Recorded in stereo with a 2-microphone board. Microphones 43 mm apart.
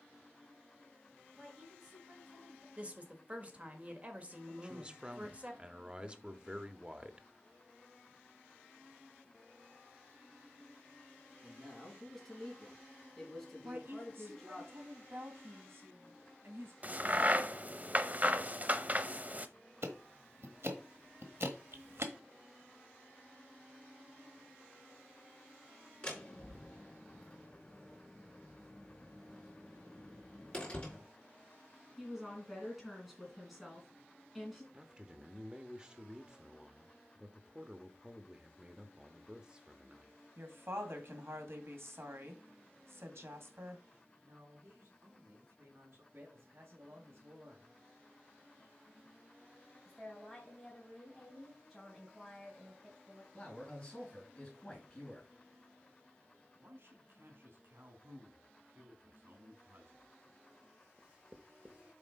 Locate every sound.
1.4 s a woman speaking: 5° right (ahead or behind), 2.5 m
2.8 s a woman speaking: 30° right (ahead or behind), 1.8 m
4.6 s a man speaking: 20° right (ahead or behind), 0.8 m
11.4 s a man speaking: 5° left (ahead or behind), 3.5 m
13.6 s a woman speaking: 60° right (ahead or behind), 3 m
16.8 s a crack: 35° right (ahead or behind), 0.7 m
19.8 s ticking: 65° right (ahead or behind), 1.2 m
26.0 s a door slam: 20° left (ahead or behind), 4.5 m
32.0 s a woman speaking: 5° right (ahead or behind), 3.5 m
34.7 s a man speaking: 20° right (ahead or behind), 0.8 m
40.4 s a woman speaking: 65° right (ahead or behind), 2 m
44.2 s a man speaking: 70° right (ahead or behind), 4 m
46.1 s a man speaking: 60° right (ahead or behind), 2.5 m
49.9 s a woman speaking: 5° right (ahead or behind), 3 m
53.3 s a man speaking: 15° left (ahead or behind), 5 m
56.6 s a man speaking: 55° right (ahead or behind), 3 m
61.0 s writing: 25° right (ahead or behind), 0.9 m